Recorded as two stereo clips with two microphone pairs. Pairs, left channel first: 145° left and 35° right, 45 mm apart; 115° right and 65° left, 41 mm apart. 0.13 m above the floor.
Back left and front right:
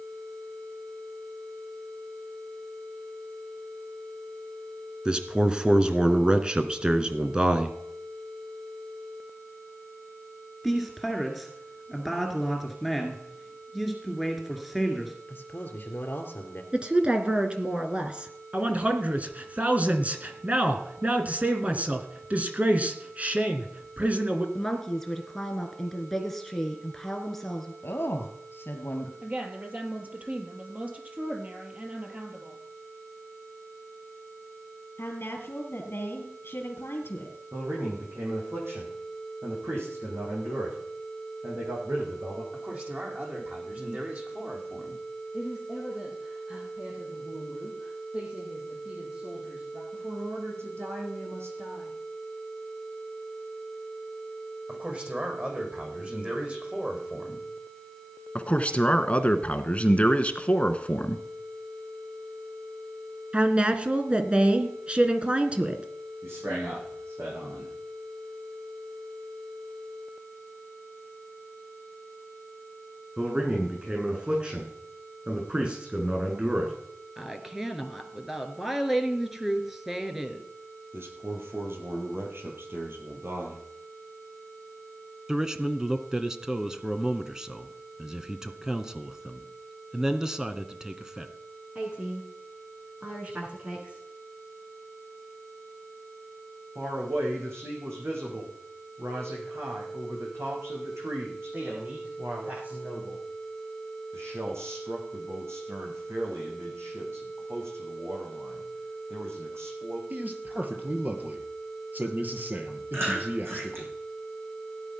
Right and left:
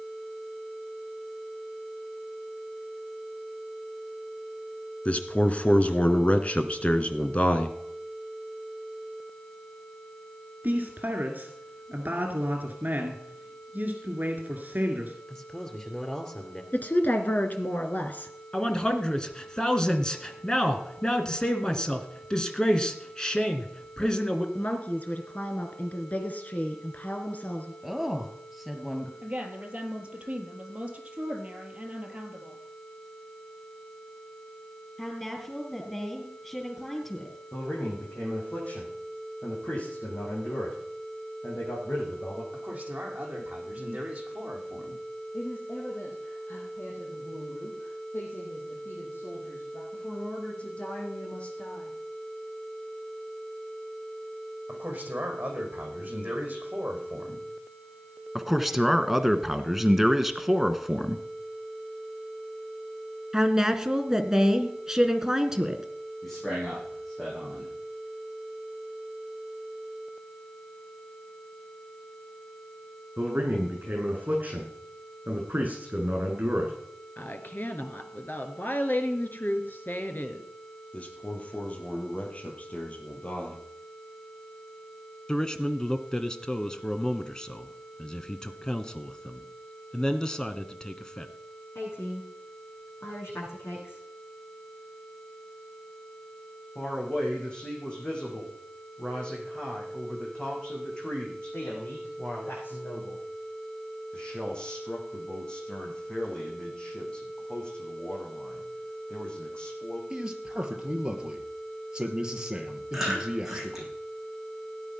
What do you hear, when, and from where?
5.0 s a man speaking: 90° right, 1.4 m
10.6 s a man speaking: 45° left, 2 m
15.3 s a man speaking: straight behind, 3 m
16.7 s a woman speaking: 95° right, 1.9 m
18.5 s a man speaking: 55° right, 1.9 m
24.6 s a woman speaking: 135° right, 2 m
27.8 s a woman speaking: 155° left, 2 m
29.2 s a woman speaking: 15° left, 3.5 m
35.0 s a woman speaking: 170° left, 3.5 m
37.5 s a man speaking: 55° right, 7 m
42.5 s a man speaking: 15° left, 5.5 m
45.3 s a woman speaking: 105° right, 5.5 m
49.9 s a woman speaking: 50° right, 7 m
54.7 s a man speaking: 20° left, 6.5 m
58.4 s a man speaking: 150° left, 1.2 m
63.3 s a woman speaking: straight ahead, 1.6 m
66.2 s a man speaking: 25° right, 8.5 m
73.2 s a man speaking: 25° left, 7.5 m
77.2 s a woman speaking: 120° right, 1.9 m
80.9 s a man speaking: 55° right, 3.5 m
85.3 s a man speaking: 80° right, 1.1 m
91.8 s a woman speaking: 100° right, 8.5 m
96.8 s a man speaking: 45° right, 7 m
101.5 s a man speaking: 90° right, 6.5 m
104.1 s a man speaking: 45° right, 6 m
110.1 s a man speaking: straight ahead, 2.5 m
112.9 s chewing: 10° right, 8 m